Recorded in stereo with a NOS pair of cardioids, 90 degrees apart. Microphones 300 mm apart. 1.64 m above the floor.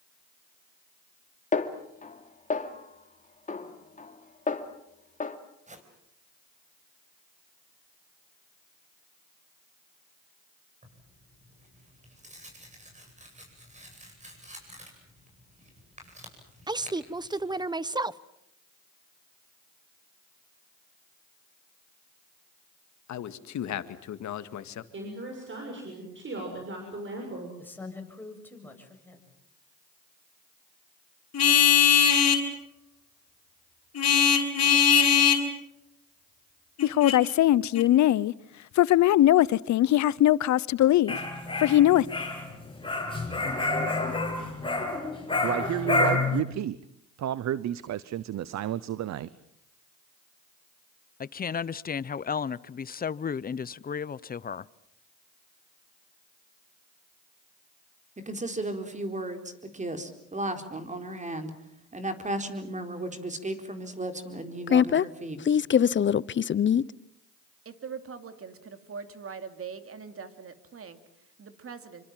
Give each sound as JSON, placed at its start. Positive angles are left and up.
{"t": 1.5, "sound": "a snare drum", "azimuth_deg": 25, "distance_m": 2.5}
{"t": 5.7, "sound": "a whoosh", "azimuth_deg": -25, "distance_m": 4.5}
{"t": 10.8, "sound": "tearing paper", "azimuth_deg": -25, "distance_m": 9.5}
{"t": 16.7, "sound": "a woman speaking", "azimuth_deg": -15, "distance_m": 1.1}
{"t": 23.1, "sound": "a man speaking", "azimuth_deg": 70, "distance_m": 2.0}
{"t": 24.9, "sound": "a woman speaking", "azimuth_deg": -40, "distance_m": 6.5}
{"t": 27.6, "sound": "a woman speaking", "azimuth_deg": 5, "distance_m": 7.0}
{"t": 31.3, "sound": "a car horn", "azimuth_deg": 55, "distance_m": 5.0}
{"t": 36.8, "sound": "a woman speaking", "azimuth_deg": 70, "distance_m": 0.8}
{"t": 41.1, "sound": "a dog barking", "azimuth_deg": 15, "distance_m": 7.5}
{"t": 45.4, "sound": "a man speaking", "azimuth_deg": -65, "distance_m": 0.9}
{"t": 51.2, "sound": "a woman speaking", "azimuth_deg": 30, "distance_m": 0.7}
{"t": 58.2, "sound": "a woman speaking", "azimuth_deg": -25, "distance_m": 4.5}
{"t": 64.7, "sound": "a woman speaking", "azimuth_deg": 40, "distance_m": 0.9}
{"t": 67.7, "sound": "a woman speaking", "azimuth_deg": -50, "distance_m": 3.0}